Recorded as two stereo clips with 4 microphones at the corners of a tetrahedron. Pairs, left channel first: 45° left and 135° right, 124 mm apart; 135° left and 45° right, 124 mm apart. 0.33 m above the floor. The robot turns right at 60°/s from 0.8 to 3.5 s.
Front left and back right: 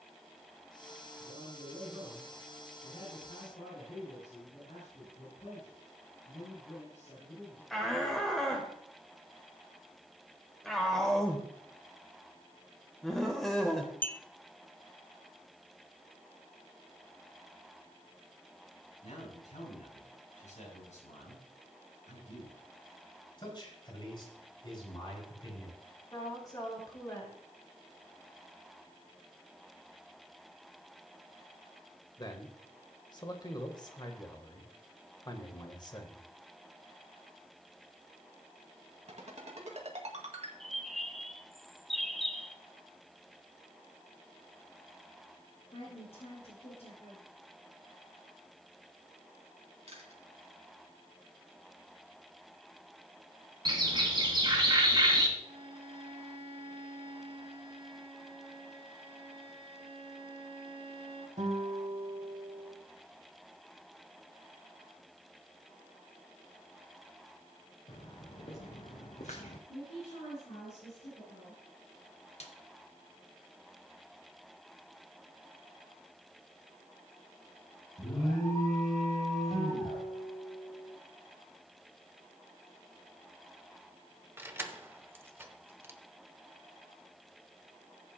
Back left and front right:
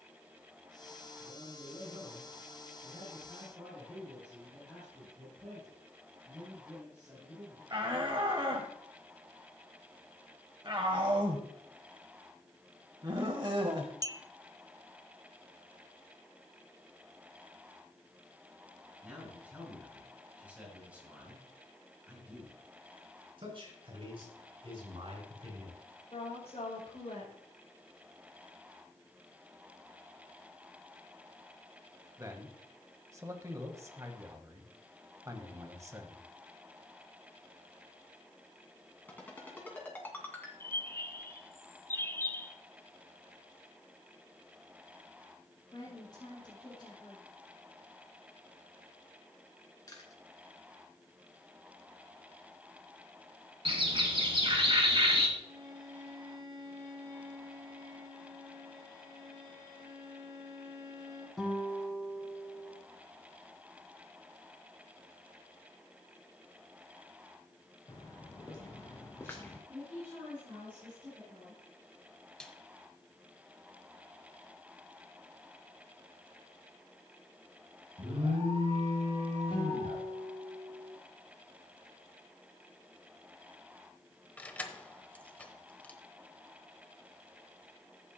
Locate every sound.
1.2 s a man speaking: 110° right, 7 m; by 7.6 s 30° left, 7 m
7.7 s a shout: 40° right, 1.1 m
14.0 s a clink: 20° right, 0.5 m
19.0 s a man speaking: 35° left, 5.5 m
23.4 s a man speaking: 5° right, 4.5 m
26.1 s a woman speaking: 105° left, 5 m
32.2 s a man speaking: 5° left, 1.3 m
39.1 s a ringtone: 155° right, 2 m
40.6 s a bird: 130° left, 0.7 m
45.7 s a woman speaking: 75° left, 5 m
49.9 s chewing: 165° right, 2.5 m
53.6 s a bird: 85° right, 2.5 m
55.4 s a violin: 100° right, 1.8 m
61.4 s a guitar: 135° right, 1.6 m
67.9 s footsteps: 75° left, 3 m; by 69.6 s 60° left, 1.9 m
69.7 s a woman speaking: 25° left, 6 m
72.4 s a snare drum: 50° left, 1.0 m
78.0 s an alarm: 15° right, 4.5 m
79.5 s a guitar: 170° left, 3 m
84.4 s keys jangling: 175° right, 0.9 m